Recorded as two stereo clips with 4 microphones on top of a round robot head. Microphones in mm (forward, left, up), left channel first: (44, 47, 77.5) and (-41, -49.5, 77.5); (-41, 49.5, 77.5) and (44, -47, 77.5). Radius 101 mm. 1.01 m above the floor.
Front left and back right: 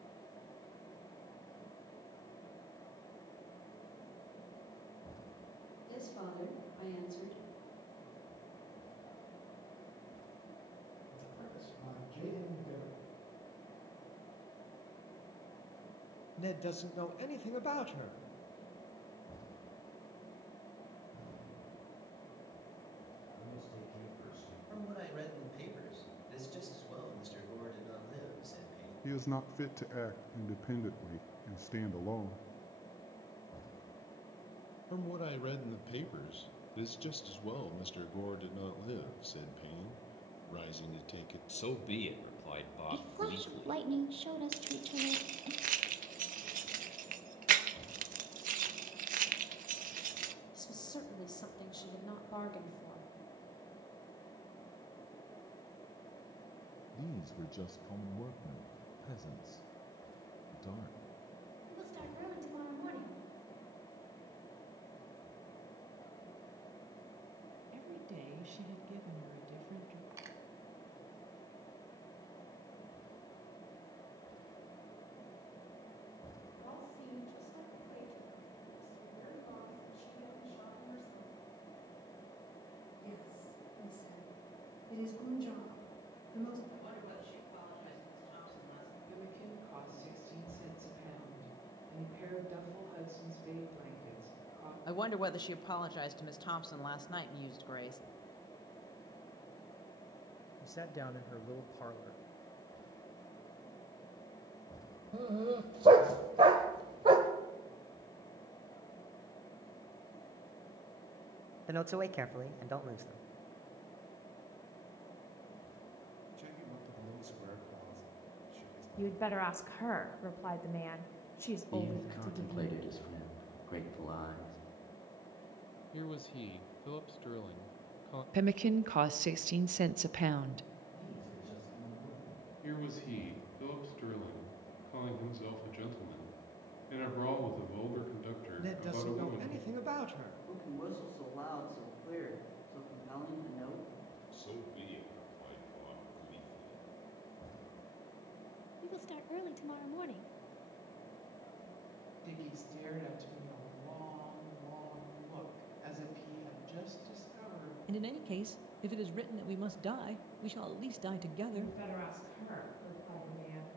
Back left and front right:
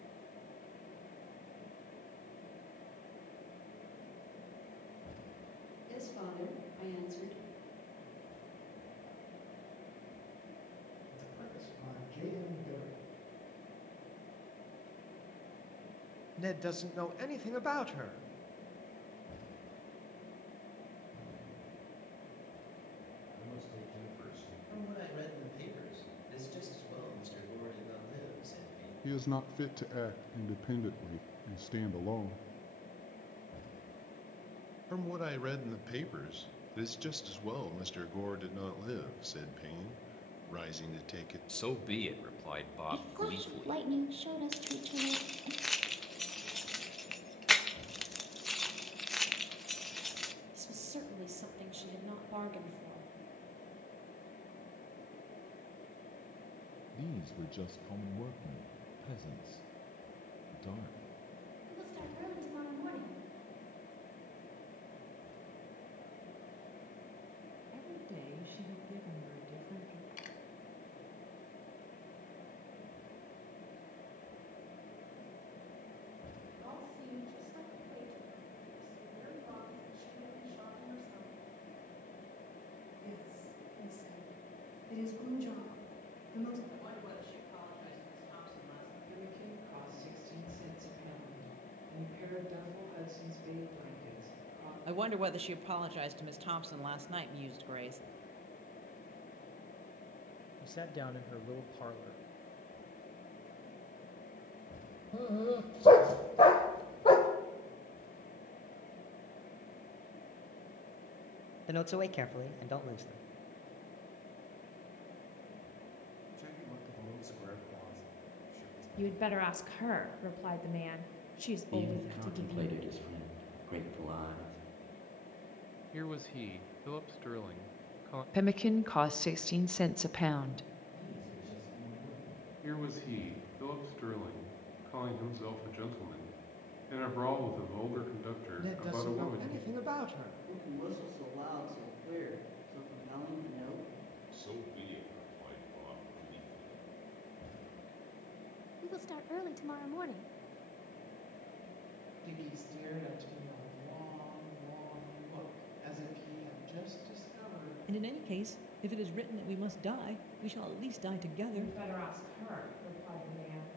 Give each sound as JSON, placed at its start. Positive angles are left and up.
{"t": 5.9, "sound": "a woman speaking", "azimuth_deg": 105, "distance_m": 7.0}
{"t": 11.1, "sound": "a man speaking", "azimuth_deg": 100, "distance_m": 7.5}
{"t": 16.4, "sound": "a man speaking", "azimuth_deg": 50, "distance_m": 1.1}
{"t": 21.1, "sound": "an explosion", "azimuth_deg": 85, "distance_m": 9.5}
{"t": 23.4, "sound": "a man speaking", "azimuth_deg": 60, "distance_m": 4.0}
{"t": 24.7, "sound": "a man speaking", "azimuth_deg": 140, "distance_m": 6.5}
{"t": 29.0, "sound": "a man speaking", "azimuth_deg": 105, "distance_m": 0.6}
{"t": 34.9, "sound": "a man speaking", "azimuth_deg": 40, "distance_m": 0.9}
{"t": 41.5, "sound": "a man speaking", "azimuth_deg": 50, "distance_m": 1.2}
{"t": 42.9, "sound": "a woman speaking", "azimuth_deg": -90, "distance_m": 1.4}
{"t": 44.5, "sound": "keys jangling", "azimuth_deg": -140, "distance_m": 0.8}
{"t": 50.5, "sound": "a woman speaking", "azimuth_deg": -10, "distance_m": 1.8}
{"t": 56.9, "sound": "a man speaking", "azimuth_deg": 100, "distance_m": 0.7}
{"t": 61.7, "sound": "a woman speaking", "azimuth_deg": -70, "distance_m": 6.5}
{"t": 67.7, "sound": "a woman speaking", "azimuth_deg": -120, "distance_m": 1.8}
{"t": 70.1, "sound": "cutlery clinking", "azimuth_deg": 160, "distance_m": 1.1}
{"t": 76.5, "sound": "a woman speaking", "azimuth_deg": 10, "distance_m": 8.0}
{"t": 83.0, "sound": "a woman speaking", "azimuth_deg": 105, "distance_m": 5.5}
{"t": 86.7, "sound": "a woman speaking", "azimuth_deg": 75, "distance_m": 10.0}
{"t": 89.1, "sound": "a woman speaking", "azimuth_deg": -60, "distance_m": 4.0}
{"t": 94.9, "sound": "a woman speaking", "azimuth_deg": -10, "distance_m": 0.8}
{"t": 100.6, "sound": "a man speaking", "azimuth_deg": 100, "distance_m": 0.7}
{"t": 105.1, "sound": "a dog barking", "azimuth_deg": 180, "distance_m": 0.9}
{"t": 111.7, "sound": "a man speaking", "azimuth_deg": 160, "distance_m": 0.7}
{"t": 116.4, "sound": "a man speaking", "azimuth_deg": -160, "distance_m": 2.5}
{"t": 119.0, "sound": "a woman speaking", "azimuth_deg": 120, "distance_m": 1.2}
{"t": 121.7, "sound": "a man speaking", "azimuth_deg": -10, "distance_m": 2.0}
{"t": 125.9, "sound": "a man speaking", "azimuth_deg": 55, "distance_m": 0.7}
{"t": 128.3, "sound": "a woman speaking", "azimuth_deg": -145, "distance_m": 0.6}
{"t": 130.9, "sound": "a man speaking", "azimuth_deg": 130, "distance_m": 9.0}
{"t": 132.6, "sound": "a man speaking", "azimuth_deg": 60, "distance_m": 2.5}
{"t": 138.6, "sound": "a man speaking", "azimuth_deg": -95, "distance_m": 1.3}
{"t": 140.5, "sound": "a man speaking", "azimuth_deg": -25, "distance_m": 4.0}
{"t": 144.3, "sound": "a man speaking", "azimuth_deg": 5, "distance_m": 3.0}
{"t": 148.8, "sound": "a woman speaking", "azimuth_deg": 70, "distance_m": 0.7}
{"t": 152.2, "sound": "a woman speaking", "azimuth_deg": -65, "distance_m": 6.5}
{"t": 157.9, "sound": "a man speaking", "azimuth_deg": -85, "distance_m": 0.7}
{"t": 161.5, "sound": "a woman speaking", "azimuth_deg": 30, "distance_m": 5.5}